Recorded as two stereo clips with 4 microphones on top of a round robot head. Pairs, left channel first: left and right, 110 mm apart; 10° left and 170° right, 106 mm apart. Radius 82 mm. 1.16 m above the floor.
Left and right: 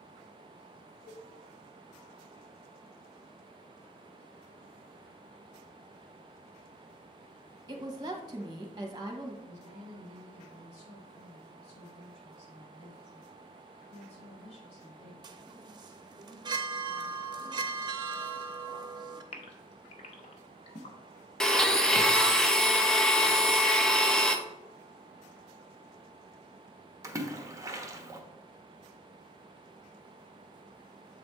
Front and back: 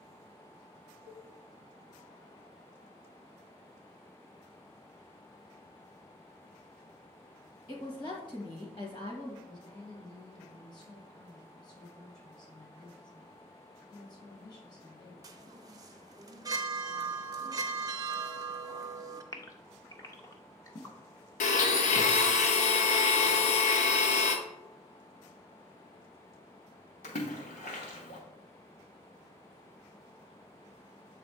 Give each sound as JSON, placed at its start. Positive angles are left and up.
{"t": 1.1, "sound": "a cowbell", "azimuth_deg": 10, "distance_m": 2.5}
{"t": 7.7, "sound": "a woman speaking", "azimuth_deg": -40, "distance_m": 1.7}
{"t": 9.4, "sound": "a woman speaking", "azimuth_deg": 60, "distance_m": 3.0}
{"t": 15.2, "sound": "a chime", "azimuth_deg": -125, "distance_m": 0.5}
{"t": 19.3, "sound": "a gasp", "azimuth_deg": 65, "distance_m": 0.9}
{"t": 21.4, "sound": "a blender", "azimuth_deg": 5, "distance_m": 0.8}
{"t": 27.0, "sound": "a splash", "azimuth_deg": -30, "distance_m": 1.1}